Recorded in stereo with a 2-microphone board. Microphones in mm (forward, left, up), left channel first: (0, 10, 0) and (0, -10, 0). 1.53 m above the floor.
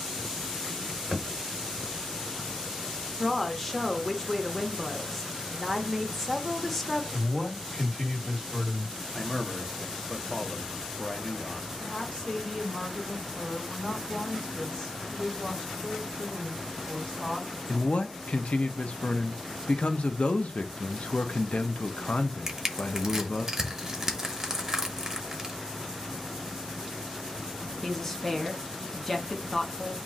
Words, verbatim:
Straws show which way the wind blows, and I've made several discoveries. What? Continued Miss Burnham. I murmured, but followed, for I knew not. Perhaps Sadie and Margaret and Fleur were not blind to this. They watched very clearly or saw. And what, continued Miss Vernon, becomes of those victims who are condemned to a convent by the will of others? He is a spare, dejected, thoughtful,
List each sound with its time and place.
1.1 s a thud: 30° left (ahead or behind), 1.5 m
3.2 s a woman speaking: 10° left (ahead or behind), 0.8 m
7.1 s a man speaking: 70° left (ahead or behind), 2 m
9.2 s a man speaking: 35° left (ahead or behind), 0.8 m
11.8 s a woman speaking: 65° left (ahead or behind), 2 m
17.7 s a man speaking: 80° left, 0.5 m
22.5 s crushing: 20° right (ahead or behind), 0.9 m
27.8 s a woman speaking: 20° left (ahead or behind), 1.0 m